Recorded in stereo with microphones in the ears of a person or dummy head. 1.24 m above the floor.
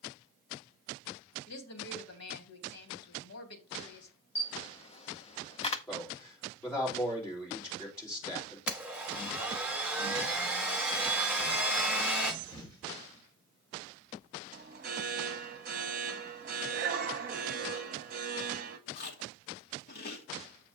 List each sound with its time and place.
1.5 s a woman speaking: 80° left, 2 m
4.3 s a camera shutter: 30° left (ahead or behind), 0.6 m
5.9 s a man speaking: 15° left (ahead or behind), 4 m
8.7 s a blender: 5° right (ahead or behind), 1.1 m
12.4 s a thud: 10° left (ahead or behind), 5 m
14.5 s an alarm: 45° right (ahead or behind), 0.9 m
18.9 s chewing: 50° left (ahead or behind), 1.2 m